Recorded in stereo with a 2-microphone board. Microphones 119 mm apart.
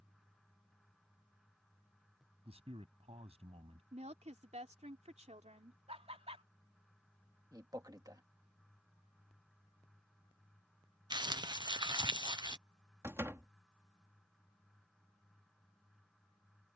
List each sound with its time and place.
2.5 s a man speaking: 60° right (ahead or behind)
3.9 s a woman speaking: 80° right
5.9 s laughter: 65° right (ahead or behind)
7.5 s a man speaking: 35° right (ahead or behind)
11.1 s crumpling: 40° right (ahead or behind)
13.0 s a door slam: 20° right (ahead or behind)